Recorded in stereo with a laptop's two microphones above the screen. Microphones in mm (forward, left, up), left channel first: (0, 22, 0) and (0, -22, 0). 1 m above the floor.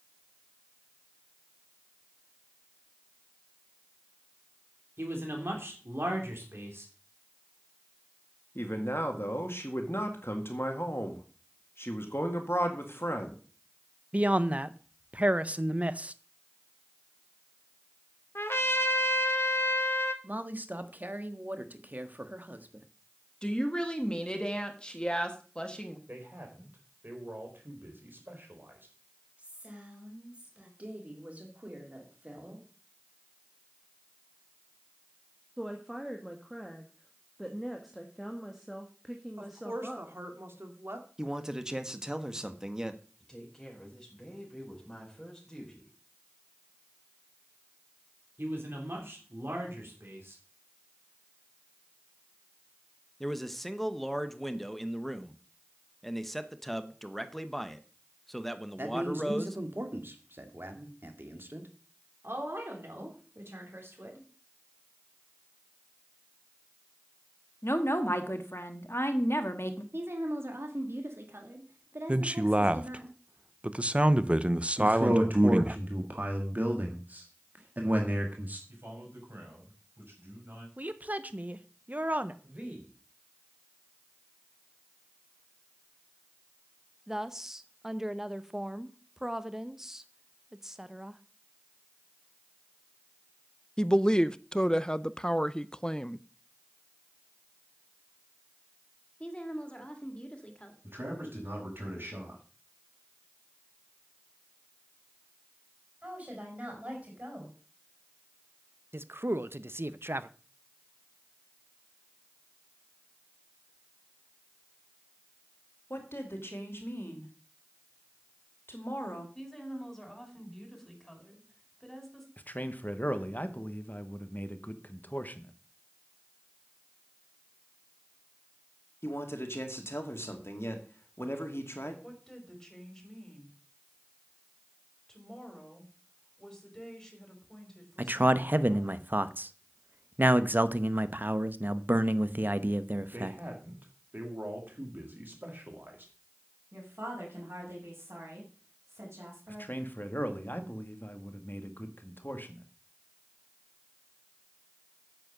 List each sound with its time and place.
5.0 s a man speaking: 75° right (ahead or behind), 3 m
8.6 s a man speaking: 70° left (ahead or behind), 1.9 m
14.1 s a man speaking: 35° right (ahead or behind), 0.6 m
18.4 s a trumpet: 70° left (ahead or behind), 1.3 m
20.2 s a woman speaking: 45° right (ahead or behind), 1.4 m
23.4 s a woman speaking: 20° left (ahead or behind), 1.3 m
26.1 s a man speaking: 55° right (ahead or behind), 4 m
29.4 s a woman speaking: 30° right (ahead or behind), 4.5 m
30.8 s a woman speaking: 35° right (ahead or behind), 3 m
35.6 s a woman speaking: 5° right (ahead or behind), 1.6 m
39.4 s a woman speaking: 70° right (ahead or behind), 2.5 m
41.2 s a man speaking: 15° right (ahead or behind), 1.6 m
43.2 s a woman speaking: 10° left (ahead or behind), 4.5 m
48.4 s a man speaking: 70° right (ahead or behind), 3 m
53.2 s a man speaking: 5° left (ahead or behind), 1.2 m
58.8 s a man speaking: 60° right (ahead or behind), 2.5 m
62.2 s a woman speaking: 75° right (ahead or behind), 3.5 m
67.6 s a woman speaking: 80° left, 1.5 m
69.9 s a woman speaking: 75° right (ahead or behind), 2.0 m
72.1 s a man speaking: 30° right (ahead or behind), 0.7 m
74.8 s a man speaking: 45° right (ahead or behind), 1.8 m
78.7 s a man speaking: 65° right (ahead or behind), 6 m
80.8 s a woman speaking: 40° right (ahead or behind), 0.8 m
82.4 s a man speaking: 35° right (ahead or behind), 3 m
87.1 s a woman speaking: 10° right (ahead or behind), 0.7 m
93.8 s a woman speaking: 15° left (ahead or behind), 0.6 m
99.2 s a woman speaking: 25° left (ahead or behind), 1.8 m
100.8 s a man speaking: 60° right (ahead or behind), 5.5 m
106.0 s a woman speaking: 35° right (ahead or behind), 4.5 m
108.9 s a man speaking: 70° right (ahead or behind), 0.7 m
115.9 s a woman speaking: 70° left (ahead or behind), 2.5 m
119.3 s a woman speaking: 5° left (ahead or behind), 6.5 m
122.4 s a man speaking: 40° left (ahead or behind), 1.2 m
129.0 s a man speaking: 80° left, 2 m
132.0 s a woman speaking: 15° left (ahead or behind), 5.5 m
138.0 s a man speaking: 50° right (ahead or behind), 0.9 m
143.1 s a man speaking: 50° right (ahead or behind), 2 m
146.7 s a woman speaking: 85° right, 5 m
149.5 s a man speaking: 50° left (ahead or behind), 1.7 m